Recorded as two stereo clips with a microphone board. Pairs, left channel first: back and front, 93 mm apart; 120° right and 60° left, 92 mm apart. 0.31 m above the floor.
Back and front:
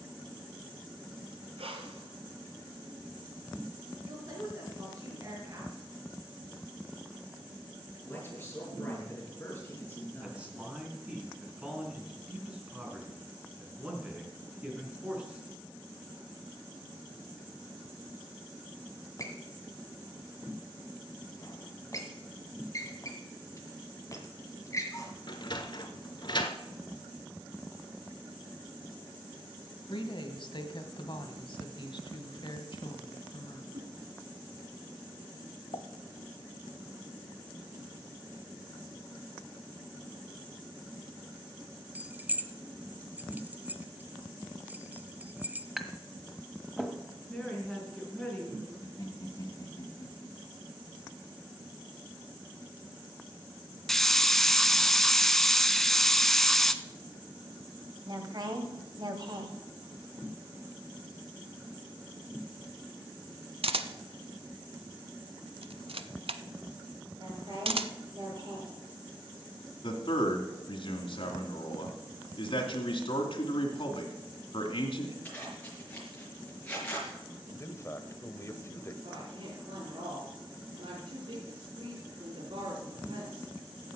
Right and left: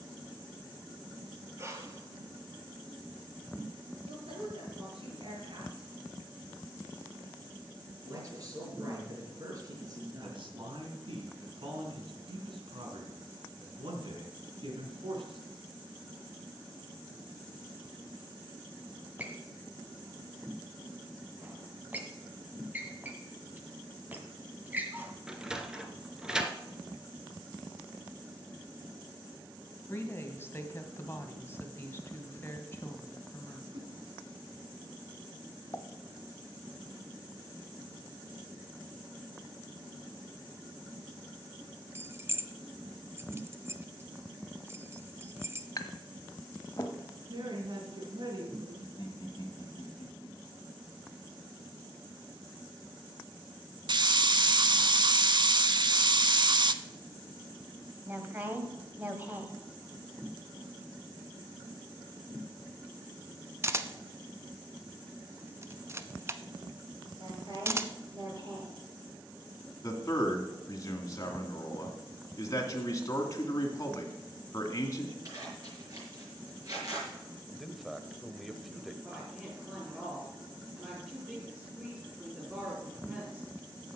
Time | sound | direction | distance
1.6 | breathing | straight ahead | 1.6 m
4.0 | a woman speaking | 50° left | 5 m
8.0 | a man speaking | 110° left | 6.5 m
10.2 | a man speaking | 75° left | 3.5 m
19.2 | a squeak | 130° left | 1.7 m
25.3 | a sliding door | 145° left | 1.1 m
29.9 | a woman speaking | straight behind | 1.6 m
33.7 | a whoosh | 25° left | 3 m
35.7 | a pop | 175° right | 0.7 m
42.0 | keys jangling | 50° left | 0.8 m
45.8 | tapping | 85° right | 1.3 m
47.3 | a woman speaking | 95° left | 3.5 m
48.8 | laughter | 140° right | 1.5 m
53.9 | a hiss | 95° left | 0.6 m
58.1 | a woman speaking | straight ahead | 2.0 m
63.6 | a camera shutter | straight ahead | 0.7 m
67.2 | a woman speaking | 35° left | 7.5 m
69.8 | a man speaking | 170° right | 2.5 m
75.2 | a zipper | 105° left | 5 m
77.5 | a man speaking | 150° left | 1.0 m
79.0 | a woman speaking | 20° right | 4 m